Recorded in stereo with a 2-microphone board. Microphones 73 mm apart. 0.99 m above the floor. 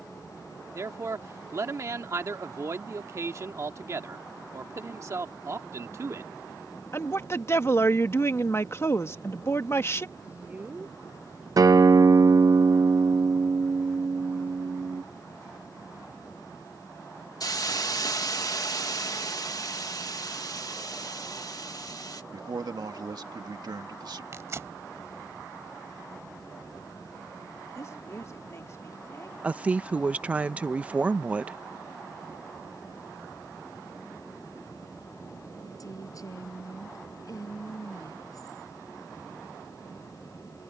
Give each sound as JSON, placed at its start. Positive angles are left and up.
{"t": 0.8, "sound": "a man speaking", "side_deg": -45}
{"t": 6.9, "sound": "a woman speaking", "side_deg": 40}
{"t": 10.2, "sound": "a woman speaking", "side_deg": -20}
{"t": 11.6, "sound": "a guitar", "side_deg": -55}
{"t": 17.4, "sound": "a hiss", "side_deg": 60}
{"t": 22.3, "sound": "a man speaking", "side_deg": -65}
{"t": 24.3, "sound": "tearing paper", "side_deg": -40}
{"t": 27.8, "sound": "a woman speaking", "side_deg": 45}
{"t": 29.4, "sound": "a woman speaking", "side_deg": -15}
{"t": 35.8, "sound": "a woman speaking", "side_deg": 50}